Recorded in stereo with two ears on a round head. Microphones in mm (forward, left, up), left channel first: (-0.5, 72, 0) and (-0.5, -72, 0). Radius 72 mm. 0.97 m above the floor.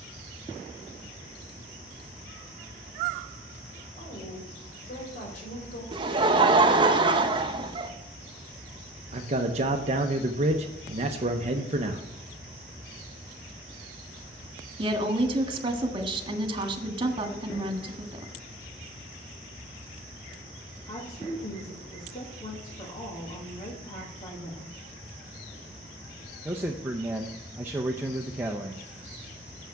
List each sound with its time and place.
4.0 s a woman speaking: 55° left (ahead or behind), 3.5 m
5.9 s laughter: 30° right (ahead or behind), 0.9 m
9.1 s a man speaking: 40° right (ahead or behind), 0.6 m
14.8 s a woman speaking: 30° right (ahead or behind), 1.4 m
20.9 s a woman speaking: 40° left (ahead or behind), 1.5 m
26.4 s a man speaking: 15° right (ahead or behind), 0.5 m